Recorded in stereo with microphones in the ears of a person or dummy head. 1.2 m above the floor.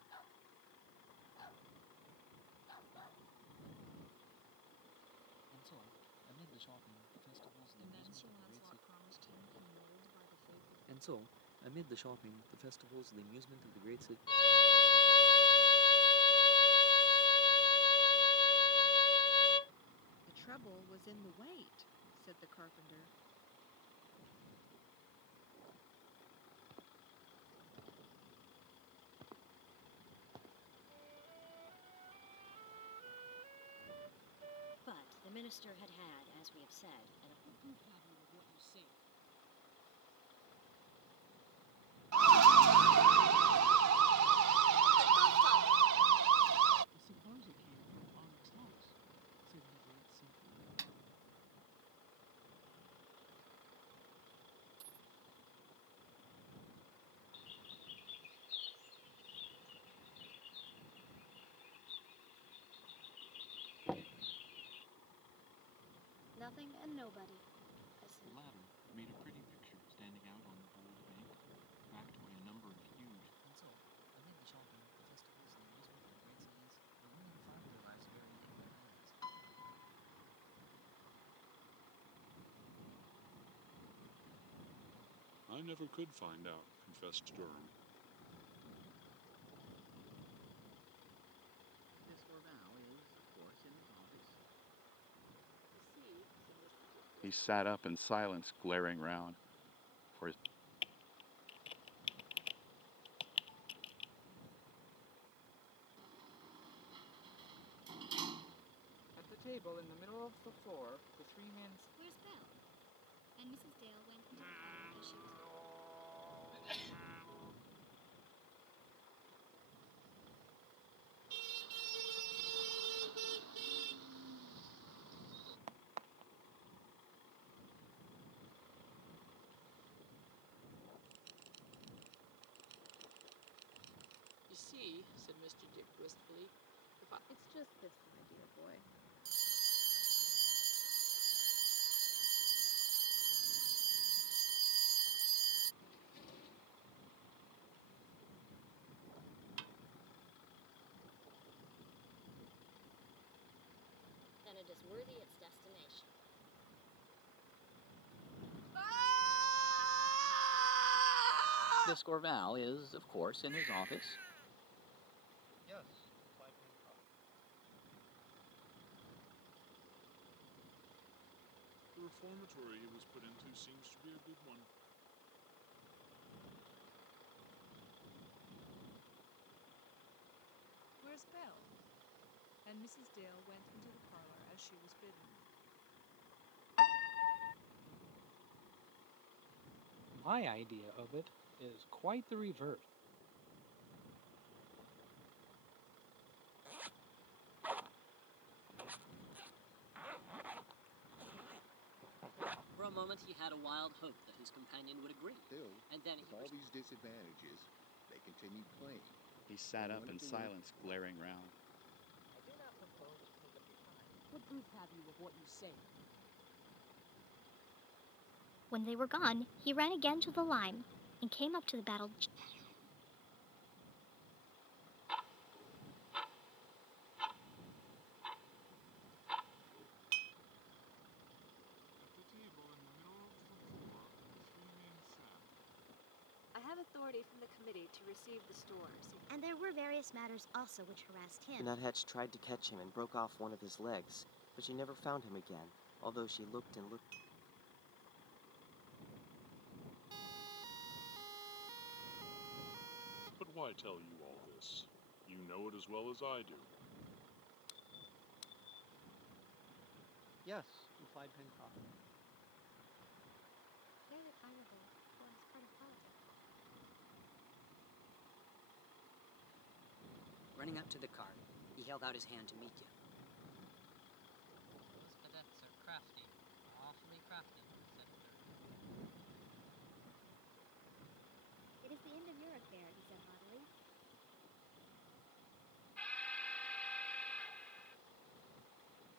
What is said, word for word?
And so, amid the shopping, the festivals, the amusement, and the great city. And so, amid the shopping, the festivals, the amusement of the great city. The trouble was in the wait, said the carpenter. But the minister had had, as we have said, an... You have me with what you say. I suppose it came from Onyx House, said Margaret simply. Nothing and nobody. The latter made a pretty picture standing out on the bold bank, backed by a number of huge. And so, amid the shopping, the festivals, the amusement, and the great cities, the women found their lives very in their hands. I never could find out, confessed Durham. Miss Orval is, of course, in his office. He sat up in silence, glaring round for his... At the table in the middle of the floor, the three men... Where's Belle? And Missus Dale went into the parlor as she was... You see, said Mister Dick wistfully, if I... It's just this, my dear boy. Then it is worthy its destination. Miss Orval is, of course, in his office. Yes, five minute call. The reformatory he was put into seems to be a good one. Where's Belle? And Missus Dale went into the parlor as she was bidden. My idea of it is quite the reverse. For a moment, he had a wild hope that his companion would agree. Still, and then with all these disadvantages, they continued playing. He sat up in silence, glaring round. I do not propose to take up your time. What proof have you of what you say? When they were gone, he ran again to the lime and came up to the battle. I have authority from the committee to receive the stores. And there were various matters also which harassed him. The Nuthatch tried to catch him and broke off one of his legs, but she never found him again, although she looked and looked. But why tell you all this? You know it as well as I do. Yes, replied Pencroft. Fairly honorable for his part of politics. Running up to the cart, he held out his hand to meet you. Those cadets are crafty, awfully crafty, said Durham. It is the end of your affair, he said haughtily.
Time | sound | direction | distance
0.1 | a dog barking | 20° left (ahead or behind) | ?
5.5 | a man speaking | 25° left (ahead or behind) | ?
7.8 | a woman speaking | 70° right (ahead or behind) | ?
10.9 | a man speaking | 50° right (ahead or behind) | ?
14.3 | a violin | 25° left (ahead or behind) | ?
20.3 | a woman speaking | 15° left (ahead or behind) | ?
26.7 | footsteps | 30° right (ahead or behind) | ?
30.9 | a flute | 35° right (ahead or behind) | ?
34.9 | a woman speaking | 35° left (ahead or behind) | ?
37.5 | a woman speaking | 30° right (ahead or behind) | ?
42.1 | a siren | 85° right | ?
46.9 | a woman speaking | 40° right (ahead or behind) | ?
50.8 | a snare drum | 15° right (ahead or behind) | ?
54.8 | a dropped coin | 70° right (ahead or behind) | ?
57.3 | a bird | 40° left (ahead or behind) | ?
63.9 | knocking | centre (ahead or behind) | ?
66.4 | a woman speaking | 5° right (ahead or behind) | ?
68.2 | a man speaking | 5° left (ahead or behind) | ?
73.4 | a man speaking | 85° right | ?
79.2 | a piano | 20° left (ahead or behind) | ?
85.5 | a man speaking | 40° right (ahead or behind) | ?
92.1 | a man speaking | 75° right (ahead or behind) | ?
95.7 | a woman speaking | 45° right (ahead or behind) | ?
97.2 | a man speaking | 10° left (ahead or behind) | ?
100.5 | typing on a keyboard | 30° left (ahead or behind) | ?
106.0 | a sliding door | 25° right (ahead or behind) | ?
109.2 | a man speaking | 10° left (ahead or behind) | ?
112.0 | a woman speaking | 30° right (ahead or behind) | ?
114.3 | singing | 5° right (ahead or behind) | ?
116.5 | a sneeze | centre (ahead or behind) | ?
121.3 | a car horn | 80° right | ?
125.7 | a crack | 30° right (ahead or behind) | ?
131.1 | a bell | 55° right (ahead or behind) | ?
134.5 | a woman speaking | 75° right (ahead or behind) | ?
137.3 | a woman speaking | 55° left (ahead or behind) | ?
139.2 | a bell | 20° right (ahead or behind) | ?
145.8 | a cupboard door | 50° left (ahead or behind) | ?
149.6 | a snare drum | 65° right (ahead or behind) | ?
154.4 | a woman speaking | centre (ahead or behind) | ?
158.8 | a shout | 70° right (ahead or behind) | ?
161.8 | a man speaking | 25° left (ahead or behind) | ?
163.5 | a baby crying | 10° right (ahead or behind) | ?
165.7 | a man speaking | 5° right (ahead or behind) | ?
172.0 | a man speaking | 50° right (ahead or behind) | ?
181.0 | a woman speaking | 50° left (ahead or behind) | ?
186.8 | a piano | 50° left (ahead or behind) | ?
190.2 | a man speaking | 25° right (ahead or behind) | ?
196.7 | a zipper | 5° right (ahead or behind) | ?
202.8 | a man speaking | 70° right (ahead or behind) | ?
205.5 | a man speaking | 15° left (ahead or behind) | ?
209.5 | a man speaking | 40° left (ahead or behind) | ?
212.3 | a man speaking | 45° left (ahead or behind) | ?
214.3 | a woman speaking | 15° left (ahead or behind) | ?
218.7 | a woman speaking | 5° left (ahead or behind) | ?
222.4 | a whoosh | 45° right (ahead or behind) | ?
225.1 | ticking | centre (ahead or behind) | ?
230.1 | dishes clattering | 75° right (ahead or behind) | ?
232.0 | a man speaking | 75° right (ahead or behind) | ?
236.5 | a woman speaking | 65° left (ahead or behind) | ?
239.3 | a woman speaking | 55° right (ahead or behind) | ?
241.6 | a man speaking | 20° left (ahead or behind) | ?
247.1 | dishes clattering | 80° right | ?
250.1 | a siren | 25° right (ahead or behind) | ?
253.4 | a man speaking | 30° left (ahead or behind) | ?
257.7 | a squeak | 60° left (ahead or behind) | ?
260.4 | a man speaking | centre (ahead or behind) | ?
264.1 | a woman speaking | 65° left (ahead or behind) | ?
270.6 | a man speaking | 10° left (ahead or behind) | ?
274.9 | a man speaking | 85° right | ?
281.8 | a woman speaking | 40° right (ahead or behind) | ?
286.0 | an alarm | 10° left (ahead or behind) | ?